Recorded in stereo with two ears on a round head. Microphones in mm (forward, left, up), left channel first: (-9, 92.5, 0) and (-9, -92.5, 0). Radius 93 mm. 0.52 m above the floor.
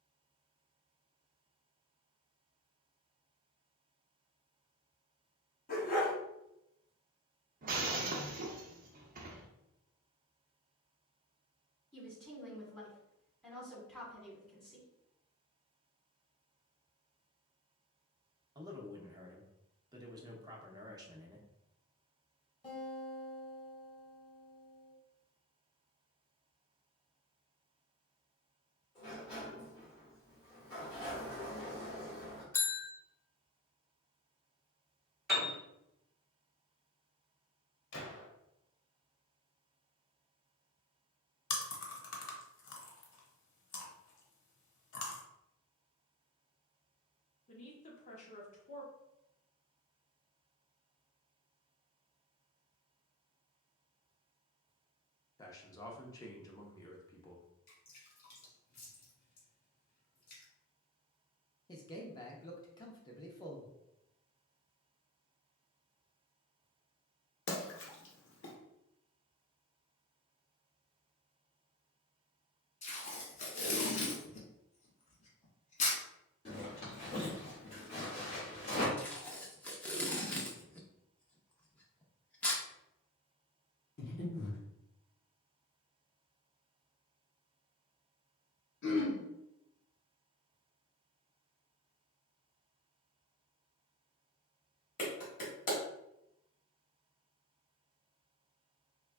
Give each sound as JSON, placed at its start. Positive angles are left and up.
{"t": 5.7, "sound": "a dog barking", "side_deg": 45, "distance_m": 1.7}
{"t": 7.6, "sound": "breaking glass", "side_deg": -45, "distance_m": 0.7}
{"t": 11.9, "sound": "a woman speaking", "side_deg": 5, "distance_m": 1.6}
{"t": 18.6, "sound": "a man speaking", "side_deg": -20, "distance_m": 0.7}
{"t": 22.6, "sound": "a guitar", "side_deg": 30, "distance_m": 2.0}
{"t": 28.9, "sound": "a sliding door", "side_deg": 25, "distance_m": 1.9}
{"t": 32.5, "sound": "a bell", "side_deg": 10, "distance_m": 0.5}
{"t": 35.3, "sound": "a piano", "side_deg": 0, "distance_m": 1.5}
{"t": 37.9, "sound": "a gunshot", "side_deg": 60, "distance_m": 1.3}
{"t": 41.5, "sound": "chewing", "side_deg": 70, "distance_m": 1.0}
{"t": 47.5, "sound": "a woman speaking", "side_deg": 35, "distance_m": 0.9}
{"t": 55.4, "sound": "a man speaking", "side_deg": 20, "distance_m": 0.7}
{"t": 57.7, "sound": "dripping", "side_deg": 45, "distance_m": 1.5}
{"t": 61.7, "sound": "a man speaking", "side_deg": 20, "distance_m": 0.8}
{"t": 67.5, "sound": "a splash", "side_deg": 65, "distance_m": 1.5}
{"t": 72.8, "sound": "tape being pulled", "side_deg": 35, "distance_m": 1.3}
{"t": 76.5, "sound": "a zipper", "side_deg": 30, "distance_m": 1.7}
{"t": 79.0, "sound": "tape being pulled", "side_deg": 5, "distance_m": 0.7}
{"t": 84.0, "sound": "breathing", "side_deg": 50, "distance_m": 1.1}
{"t": 88.8, "sound": "throat clearing", "side_deg": 60, "distance_m": 1.0}
{"t": 95.0, "sound": "a clap", "side_deg": 40, "distance_m": 1.7}